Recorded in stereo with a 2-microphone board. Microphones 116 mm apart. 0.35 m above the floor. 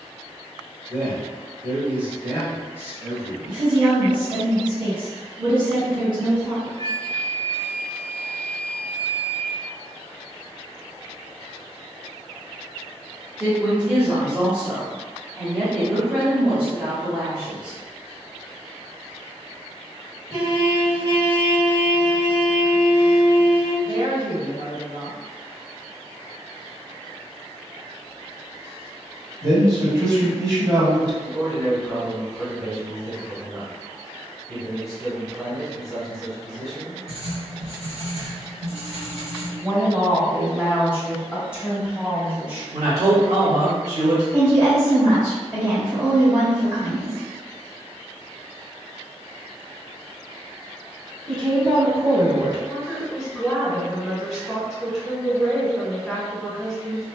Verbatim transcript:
Because young, studying space would have said that there was no clock. Did with his eyes also, and yet they look rather moist without the lashes. They are human, are they not? Then so just you issue out. The ordinary problem of perturbation is difficult enough. Given the extreme climate in such and such position. One and all, they lounged with upturned palms and sh- When I told Alma, she looked. Thank you ever so much, again, for all your wonderful kindness. He came down the corridor. Margaret was glad that her mother's thoughts were turned away from the fact of her husband's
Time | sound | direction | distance
0.9 | a man speaking | 15° right (ahead or behind) | 1.0 m
3.5 | a woman speaking | 40° right (ahead or behind) | 1.7 m
6.8 | a flute | 35° right (ahead or behind) | 0.8 m
13.4 | a woman speaking | 10° right (ahead or behind) | 0.9 m
20.3 | a trumpet | 30° right (ahead or behind) | 1.7 m
23.8 | a woman speaking | 50° right (ahead or behind) | 1.6 m
29.4 | a man speaking | 25° right (ahead or behind) | 1.2 m
31.2 | a man speaking | centre (ahead or behind) | 1.6 m
37.1 | writing | 60° right (ahead or behind) | 1.3 m
39.6 | a woman speaking | 10° right (ahead or behind) | 1.4 m
42.7 | a man speaking | 35° right (ahead or behind) | 1.6 m
44.3 | a woman speaking | 25° right (ahead or behind) | 1.6 m
51.3 | a woman speaking | 40° right (ahead or behind) | 1.8 m
52.7 | a woman speaking | centre (ahead or behind) | 1.6 m